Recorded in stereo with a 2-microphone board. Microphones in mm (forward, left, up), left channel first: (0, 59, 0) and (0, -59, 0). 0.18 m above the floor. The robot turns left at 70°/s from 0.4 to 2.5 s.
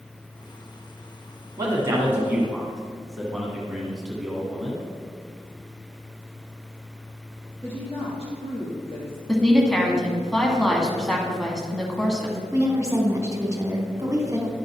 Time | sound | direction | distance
1.6 | a man speaking | 30° right (ahead or behind) | 1.5 m
7.6 | a woman speaking | 60° left (ahead or behind) | 2.5 m
9.3 | a woman speaking | 5° left (ahead or behind) | 1.5 m
12.5 | a woman speaking | 25° right (ahead or behind) | 1.3 m